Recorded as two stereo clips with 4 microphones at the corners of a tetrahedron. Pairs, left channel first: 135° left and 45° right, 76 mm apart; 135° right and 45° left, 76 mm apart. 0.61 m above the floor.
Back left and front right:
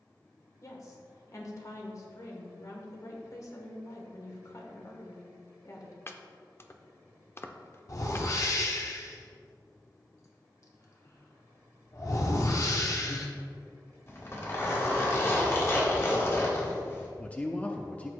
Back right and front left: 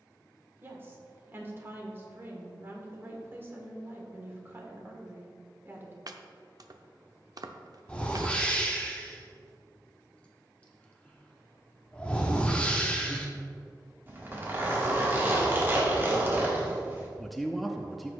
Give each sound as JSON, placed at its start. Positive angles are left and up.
{"t": 0.6, "sound": "a woman speaking", "azimuth_deg": 100, "distance_m": 1.7}
{"t": 6.1, "sound": "chopping", "azimuth_deg": 80, "distance_m": 0.6}
{"t": 7.9, "sound": "a whoosh", "azimuth_deg": 155, "distance_m": 1.1}
{"t": 14.1, "sound": "a zipper", "azimuth_deg": 95, "distance_m": 1.6}
{"t": 17.2, "sound": "a man speaking", "azimuth_deg": 135, "distance_m": 0.6}